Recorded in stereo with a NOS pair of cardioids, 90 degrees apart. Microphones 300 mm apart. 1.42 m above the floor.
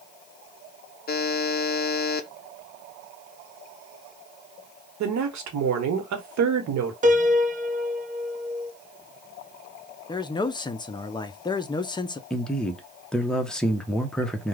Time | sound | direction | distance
1.1 | a buzzer | 35° left | 0.6 m
5.0 | a woman speaking | 70° right | 1.1 m
7.0 | a piano | 25° right | 0.5 m
10.1 | a man speaking | 15° left | 0.6 m
12.3 | a man speaking | 5° left | 0.8 m